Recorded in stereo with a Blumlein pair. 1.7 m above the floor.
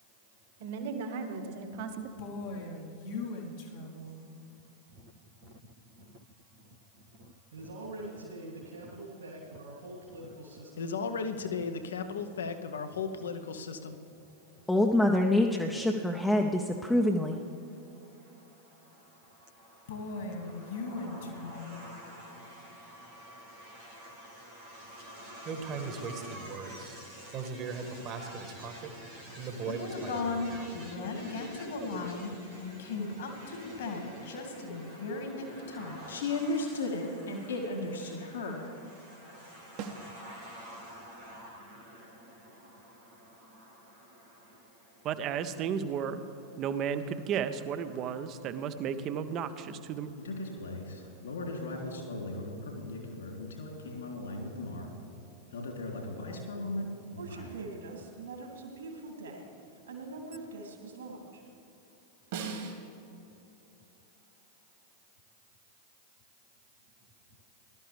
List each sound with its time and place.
0.6 s a woman speaking: 55° right, 1.9 m; by 2.1 s 45° right, 1.1 m
2.2 s a woman speaking: 65° left, 1.5 m
7.5 s a man speaking: 70° right, 3 m
10.8 s a man speaking: 65° left, 0.9 m
14.7 s a woman speaking: 5° left, 0.7 m
19.9 s a woman speaking: 55° left, 2 m
25.4 s a man speaking: 35° right, 1.4 m
29.7 s a woman speaking: 60° left, 2.5 m
36.1 s a woman speaking: 65° left, 1.7 m
39.8 s a snare drum: 45° right, 1.1 m
45.0 s a man speaking: 35° right, 0.7 m
50.2 s a man speaking: 65° left, 3 m
57.2 s a woman speaking: 70° right, 3 m
62.3 s a snare drum: 55° right, 1.9 m